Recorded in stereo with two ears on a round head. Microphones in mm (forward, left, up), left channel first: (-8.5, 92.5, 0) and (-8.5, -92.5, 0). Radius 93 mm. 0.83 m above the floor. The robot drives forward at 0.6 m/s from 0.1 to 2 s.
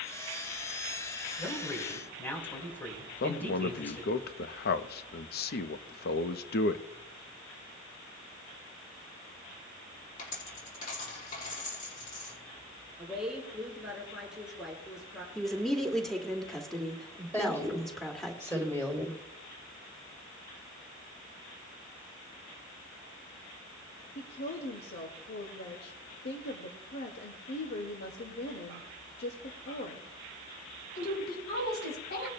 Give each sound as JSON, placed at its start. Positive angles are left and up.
{"t": 1.4, "sound": "a man speaking", "side_deg": 10, "distance_m": 3.5}
{"t": 3.2, "sound": "a man speaking", "side_deg": 50, "distance_m": 0.7}
{"t": 10.2, "sound": "a dropped coin", "side_deg": 45, "distance_m": 5.0}
{"t": 13.0, "sound": "a woman speaking", "side_deg": -5, "distance_m": 2.5}
{"t": 15.3, "sound": "a woman speaking", "side_deg": 0, "distance_m": 2.0}
{"t": 17.3, "sound": "a woman speaking", "side_deg": 10, "distance_m": 3.5}
{"t": 24.1, "sound": "a woman speaking", "side_deg": 55, "distance_m": 1.5}
{"t": 30.9, "sound": "a woman speaking", "side_deg": 55, "distance_m": 6.0}